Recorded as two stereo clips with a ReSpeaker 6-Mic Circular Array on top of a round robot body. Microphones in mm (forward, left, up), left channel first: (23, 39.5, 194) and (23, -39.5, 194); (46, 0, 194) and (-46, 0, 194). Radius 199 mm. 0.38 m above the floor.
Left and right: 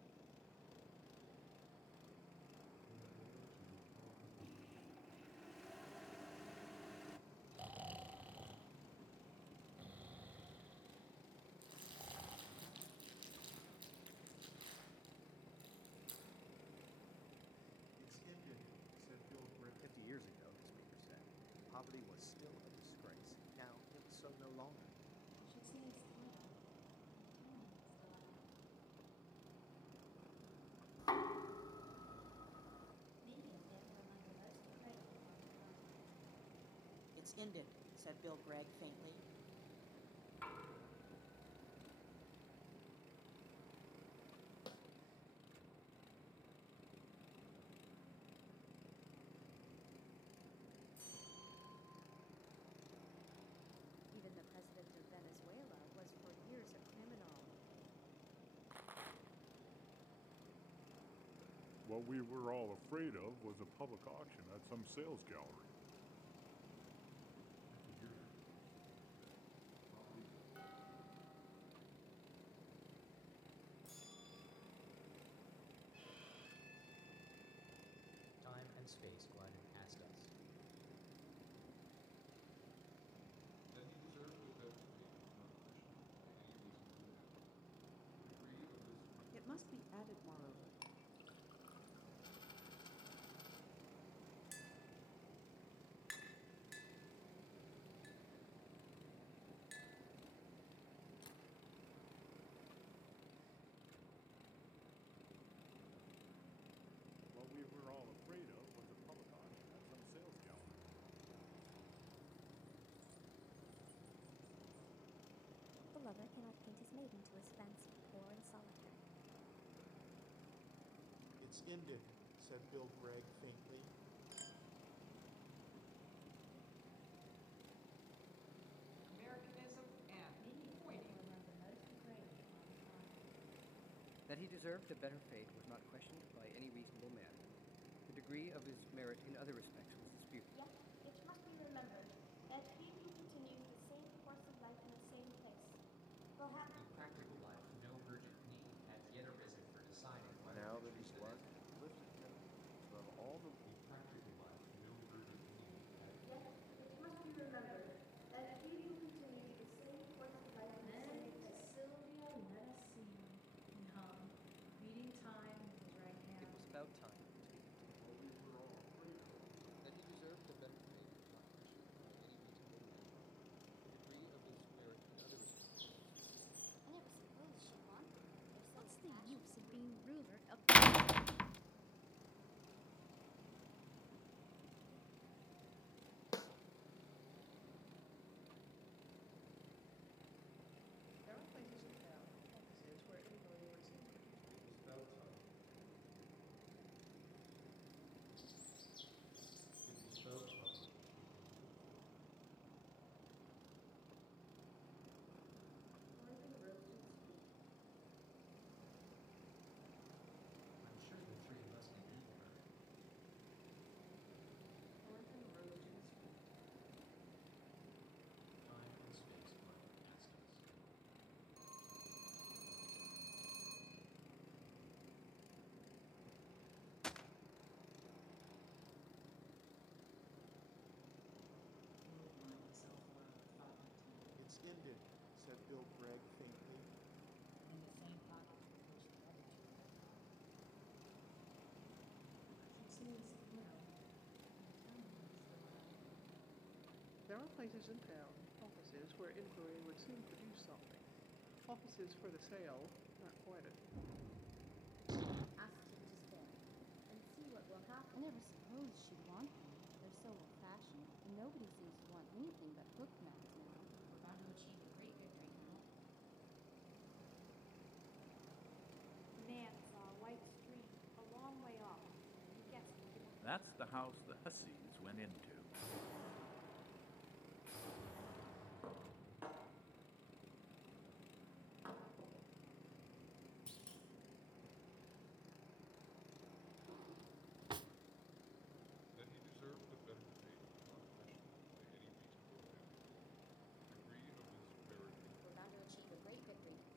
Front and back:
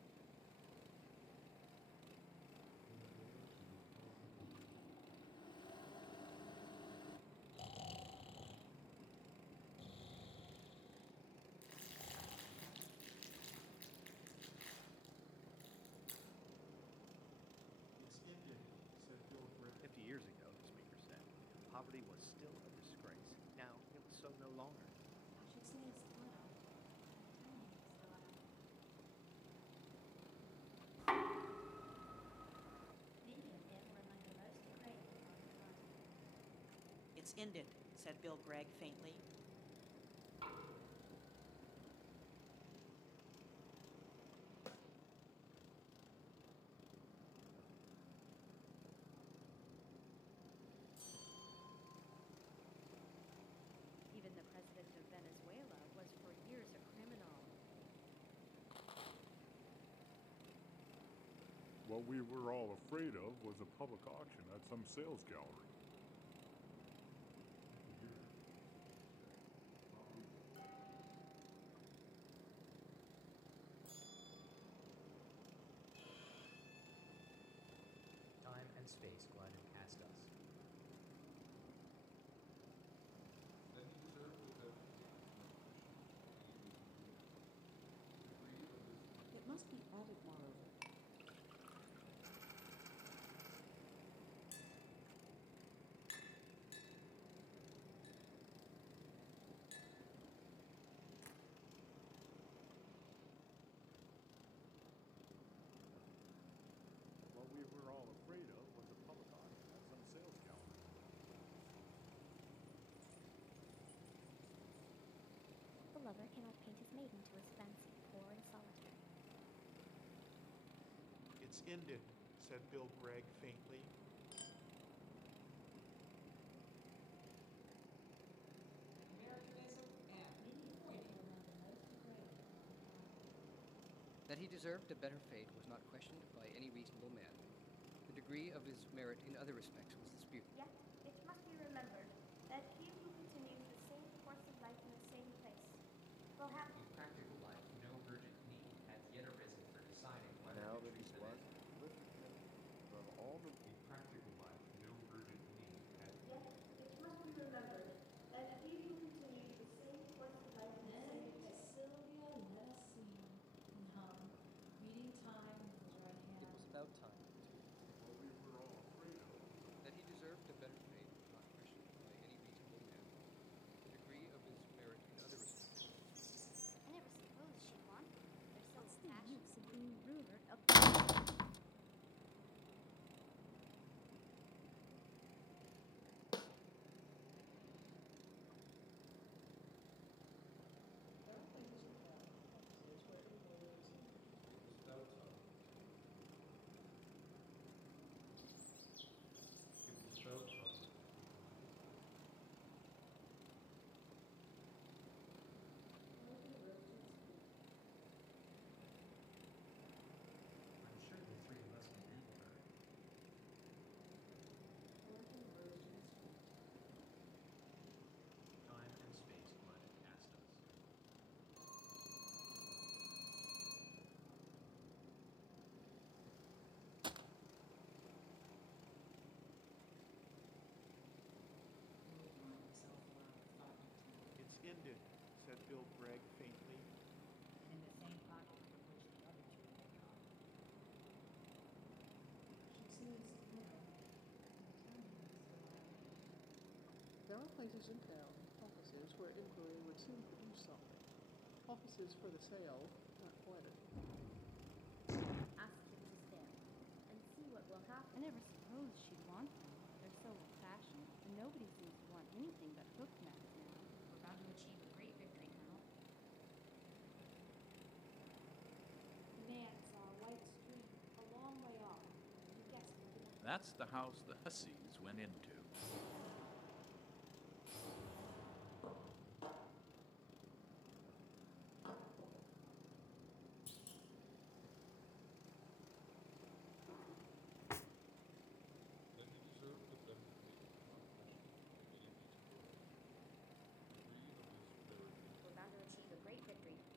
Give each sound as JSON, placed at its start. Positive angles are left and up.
{"t": 2.9, "sound": "a man speaking", "azimuth_deg": -50, "distance_m": 9.5}
{"t": 4.4, "sound": "a microwave", "azimuth_deg": 0, "distance_m": 1.4}
{"t": 7.5, "sound": "snoring", "azimuth_deg": -20, "distance_m": 0.7}
{"t": 11.6, "sound": "crumpling", "azimuth_deg": -75, "distance_m": 8.5}
{"t": 18.0, "sound": "a man speaking", "azimuth_deg": -135, "distance_m": 6.5}
{"t": 19.8, "sound": "a man speaking", "azimuth_deg": 105, "distance_m": 1.0}
{"t": 25.4, "sound": "a woman speaking", "azimuth_deg": 95, "distance_m": 6.5}
{"t": 31.0, "sound": "knocking", "azimuth_deg": 95, "distance_m": 1.3}
{"t": 33.2, "sound": "a woman speaking", "azimuth_deg": -80, "distance_m": 5.0}
{"t": 37.2, "sound": "a man speaking", "azimuth_deg": -95, "distance_m": 1.6}
{"t": 40.3, "sound": "knocking", "azimuth_deg": 160, "distance_m": 3.5}
{"t": 44.7, "sound": "a snare drum", "azimuth_deg": 65, "distance_m": 1.4}
{"t": 51.0, "sound": "a bell", "azimuth_deg": 20, "distance_m": 9.0}
{"t": 54.1, "sound": "a woman speaking", "azimuth_deg": 70, "distance_m": 1.5}
{"t": 58.7, "sound": "a rattle", "azimuth_deg": -25, "distance_m": 0.5}
{"t": 61.9, "sound": "a man speaking", "azimuth_deg": -45, "distance_m": 0.8}
{"t": 67.7, "sound": "a man speaking", "azimuth_deg": 35, "distance_m": 7.0}
{"t": 70.5, "sound": "dishes clattering", "azimuth_deg": -15, "distance_m": 4.0}
{"t": 73.8, "sound": "a bell", "azimuth_deg": 180, "distance_m": 3.0}
{"t": 75.9, "sound": "a violin", "azimuth_deg": -15, "distance_m": 5.0}
{"t": 78.4, "sound": "a man speaking", "azimuth_deg": 125, "distance_m": 2.5}
{"t": 83.7, "sound": "a man speaking", "azimuth_deg": -50, "distance_m": 7.0}
{"t": 89.3, "sound": "a woman speaking", "azimuth_deg": 165, "distance_m": 1.6}
{"t": 90.8, "sound": "a clink", "azimuth_deg": 95, "distance_m": 1.5}
{"t": 92.2, "sound": "a dropped coin", "azimuth_deg": 120, "distance_m": 1.2}
{"t": 94.5, "sound": "tapping", "azimuth_deg": 0, "distance_m": 5.5}
{"t": 101.2, "sound": "tapping", "azimuth_deg": 65, "distance_m": 5.5}
{"t": 107.3, "sound": "a man speaking", "azimuth_deg": -140, "distance_m": 1.6}
{"t": 110.4, "sound": "keys jangling", "azimuth_deg": -85, "distance_m": 3.5}
{"t": 115.9, "sound": "a woman speaking", "azimuth_deg": 70, "distance_m": 1.2}
{"t": 121.4, "sound": "a man speaking", "azimuth_deg": -100, "distance_m": 1.7}
{"t": 124.3, "sound": "a clink", "azimuth_deg": -40, "distance_m": 1.6}
{"t": 129.1, "sound": "a woman speaking", "azimuth_deg": -15, "distance_m": 6.0}
{"t": 130.4, "sound": "a woman speaking", "azimuth_deg": 10, "distance_m": 3.5}
{"t": 134.3, "sound": "a man speaking", "azimuth_deg": 90, "distance_m": 1.0}
{"t": 140.5, "sound": "a woman speaking", "azimuth_deg": 110, "distance_m": 4.5}
{"t": 146.8, "sound": "a man speaking", "azimuth_deg": -105, "distance_m": 5.0}
{"t": 150.4, "sound": "a man speaking", "azimuth_deg": 170, "distance_m": 1.3}
{"t": 153.7, "sound": "a man speaking", "azimuth_deg": 85, "distance_m": 4.5}
{"t": 156.2, "sound": "a woman speaking", "azimuth_deg": 40, "distance_m": 8.0}
{"t": 160.7, "sound": "a woman speaking", "azimuth_deg": 15, "distance_m": 9.5}
{"t": 166.4, "sound": "a man speaking", "azimuth_deg": -170, "distance_m": 1.3}
{"t": 168.0, "sound": "a man speaking", "azimuth_deg": 65, "distance_m": 7.0}
{"t": 169.8, "sound": "a man speaking", "azimuth_deg": 85, "distance_m": 1.7}
{"t": 175.2, "sound": "a bird", "azimuth_deg": 140, "distance_m": 1.6}
{"t": 176.9, "sound": "a woman speaking", "azimuth_deg": -80, "distance_m": 2.0}
{"t": 178.8, "sound": "a woman speaking", "azimuth_deg": 5, "distance_m": 0.9}
{"t": 180.7, "sound": "a door slam", "azimuth_deg": 20, "distance_m": 0.6}
{"t": 186.3, "sound": "a snare drum", "azimuth_deg": 45, "distance_m": 0.9}
{"t": 191.3, "sound": "a woman speaking", "azimuth_deg": 0, "distance_m": 4.0}
{"t": 194.5, "sound": "a man speaking", "azimuth_deg": -40, "distance_m": 8.5}
{"t": 198.4, "sound": "a bird", "azimuth_deg": 75, "distance_m": 0.7}
{"t": 199.9, "sound": "a man speaking", "azimuth_deg": -70, "distance_m": 7.5}
{"t": 206.2, "sound": "a woman speaking", "azimuth_deg": -20, "distance_m": 8.0}
{"t": 210.8, "sound": "a man speaking", "azimuth_deg": -55, "distance_m": 7.0}
{"t": 215.0, "sound": "a woman speaking", "azimuth_deg": 10, "distance_m": 6.0}
{"t": 218.6, "sound": "a man speaking", "azimuth_deg": 100, "distance_m": 5.5}
{"t": 221.6, "sound": "a phone ringing", "azimuth_deg": -130, "distance_m": 4.0}
{"t": 227.0, "sound": "a gunshot", "azimuth_deg": 170, "distance_m": 1.0}
{"t": 232.0, "sound": "a woman speaking", "azimuth_deg": 40, "distance_m": 7.5}
{"t": 234.4, "sound": "a man speaking", "azimuth_deg": -75, "distance_m": 1.5}
{"t": 237.6, "sound": "a man speaking", "azimuth_deg": 75, "distance_m": 4.5}
{"t": 242.6, "sound": "a woman speaking", "azimuth_deg": 35, "distance_m": 8.0}
{"t": 247.3, "sound": "a woman speaking", "azimuth_deg": -15, "distance_m": 1.6}
{"t": 253.9, "sound": "a gunshot", "azimuth_deg": -60, "distance_m": 1.0}
{"t": 255.6, "sound": "a woman speaking", "azimuth_deg": -115, "distance_m": 1.8}
{"t": 258.1, "sound": "a woman speaking", "azimuth_deg": -75, "distance_m": 1.1}
{"t": 264.1, "sound": "a woman speaking", "azimuth_deg": -90, "distance_m": 4.5}
{"t": 269.4, "sound": "a woman speaking", "azimuth_deg": 160, "distance_m": 2.0}
{"t": 273.4, "sound": "a man speaking", "azimuth_deg": 85, "distance_m": 0.9}
{"t": 275.7, "sound": "an explosion", "azimuth_deg": 15, "distance_m": 8.0}
{"t": 278.8, "sound": "dishes clattering", "azimuth_deg": -25, "distance_m": 5.5}
{"t": 283.7, "sound": "a clunk", "azimuth_deg": 10, "distance_m": 3.5}
{"t": 286.9, "sound": "a drawer", "azimuth_deg": -65, "distance_m": 0.5}
{"t": 289.2, "sound": "a man speaking", "azimuth_deg": 170, "distance_m": 3.0}
{"t": 295.4, "sound": "a woman speaking", "azimuth_deg": 120, "distance_m": 3.5}